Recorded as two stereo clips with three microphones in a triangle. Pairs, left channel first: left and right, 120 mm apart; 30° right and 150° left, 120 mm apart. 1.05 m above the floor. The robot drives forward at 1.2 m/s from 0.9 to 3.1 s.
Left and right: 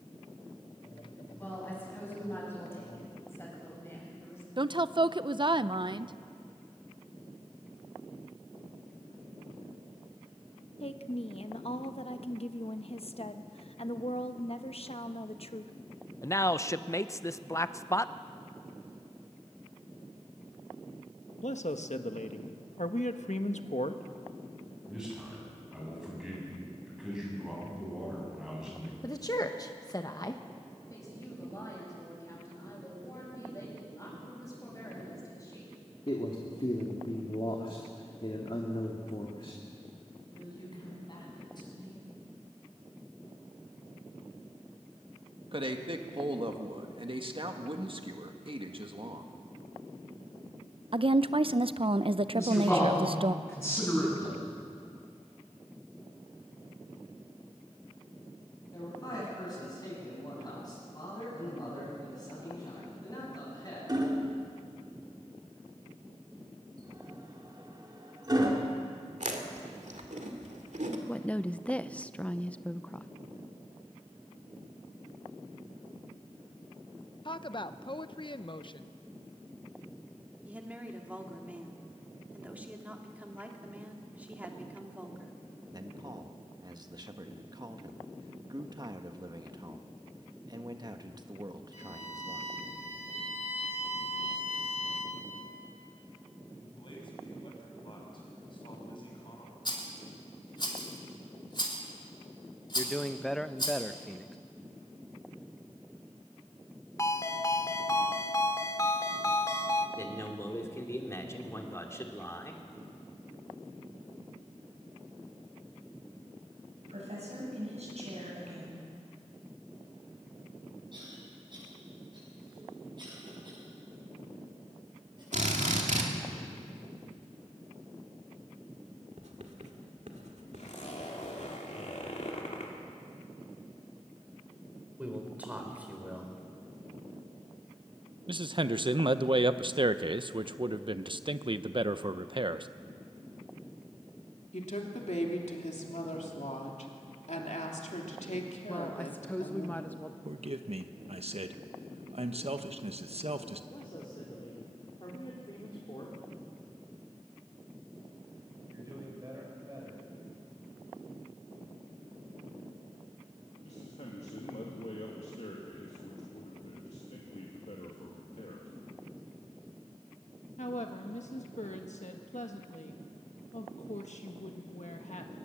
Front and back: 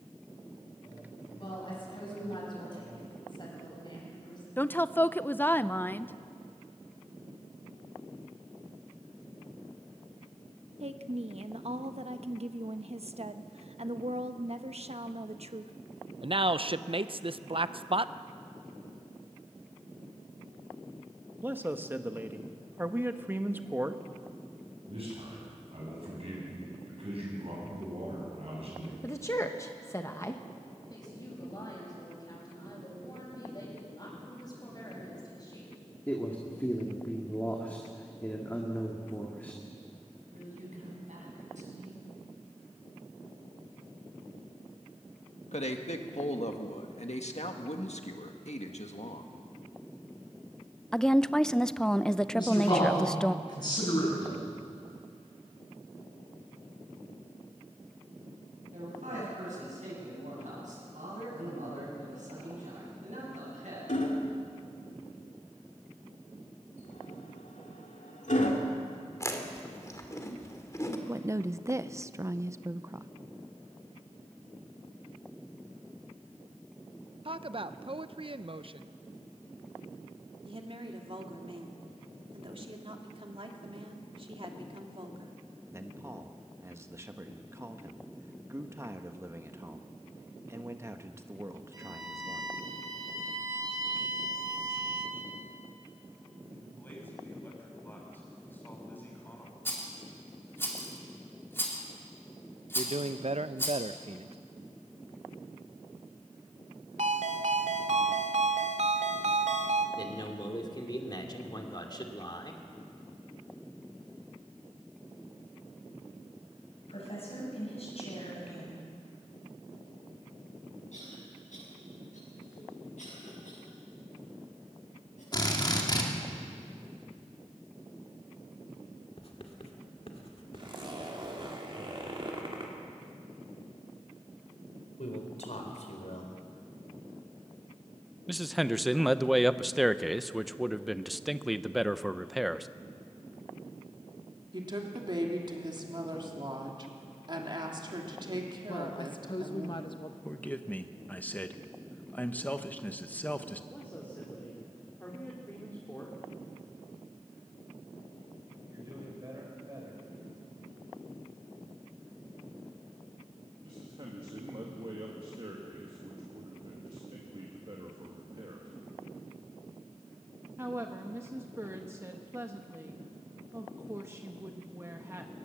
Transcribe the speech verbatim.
Well, I suppose we might as well take it, said the little man. Don't tell folk it was I, mind. Take me and all that I can give you in his stead, and the world never shall know the truth. And now, shipmates, this black spot. Bless us, said the lady. Are we at Freeman's Court? This time I will forgive you, because you brought me the water when I was asleep. For the church, said I. Please, you were lying to the captain. I will warn you that you did not do this forbearance, did she? It was the feeling of being lost in an unknown forest. Cut a thick pole of wood and a stout wooden skewer eight inches long. Again, twice in this poem is the triple nature of the storm. Consider it done. There were five persons taken in one house, the father and the mother and the son and child. They knocked on the head. What note is this? Drawing his bowcrop. Talk about poetry in motion. He had married a vulgar man, and though she had not become like the man, she had become vulgar. Then Paul, as the shepherd had called him, grew tired of living at home, and went out into the world to try his luck. Blades of the electric light, saw Lizzie Connor. You're doing better and better, Phoenix. Should lie. Professor in his chair again. We will talk, if you will. Missus Henderson led the way up a staircase, which would have been distinctly the better for repairs. He took the baby to his mother's lodge and asked her to take care well, of it. I suppose we might as well. Forgive me, I said. I am selfishness itself to. Are we at Freeman's Court? You're doing better and better. Missus Henderson led the way up a staircase, which would have been distinctly the better for repairs. However, Missus Bird said pleasantly, "Of course you wouldn't wear hats."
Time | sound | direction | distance
1.4 | a woman speaking | 15° left | 9 m
4.6 | a woman speaking | 95° right | 0.5 m
10.8 | a woman speaking | 120° left | 0.9 m
16.2 | a man speaking | 145° left | 0.6 m
21.4 | a man speaking | 80° left | 1.1 m
24.9 | a man speaking | 175° right | 8 m
29.0 | a woman speaking | 35° left | 0.9 m
30.9 | a woman speaking | 25° left | 7 m
36.1 | a man speaking | 45° left | 1.8 m
40.3 | a woman speaking | 140° left | 7.5 m
45.5 | a man speaking | 45° right | 1.7 m
50.9 | a woman speaking | 115° right | 0.5 m
52.4 | a man speaking | 15° left | 7 m
58.7 | a man speaking | 150° left | 9 m
63.9 | hammering | 35° right | 2 m
69.2 | chewing | 95° right | 2 m
71.1 | a woman speaking | 150° left | 0.5 m
77.2 | a woman speaking | 125° left | 0.5 m
80.5 | a woman speaking | 165° right | 2.0 m
85.7 | a man speaking | 140° right | 1.3 m
91.7 | a violin | 90° left | 3.5 m
96.5 | a man speaking | 45° left | 6.5 m
99.7 | a rattle | 40° left | 3 m
102.8 | a man speaking | 175° left | 0.7 m
107.0 | a ringtone | 155° left | 1.6 m
110.0 | a man speaking | 25° left | 2.5 m
116.8 | a woman speaking | 65° right | 8 m
120.9 | a cough | 40° right | 7 m
125.3 | a drill | 85° right | 2.5 m
129.2 | writing | 70° right | 2 m
130.5 | a zipper | 105° left | 3 m
135.0 | a man speaking | 10° right | 4 m
138.3 | a man speaking | 120° right | 0.6 m
144.5 | a woman speaking | 100° left | 3 m
148.7 | a woman speaking | 15° left | 0.9 m
150.2 | a man speaking | 105° right | 1.1 m
153.7 | a man speaking | 40° left | 2.5 m
158.7 | a man speaking | 150° right | 4.5 m
163.6 | a man speaking | 110° left | 2 m
170.6 | a woman speaking | 80° left | 1.1 m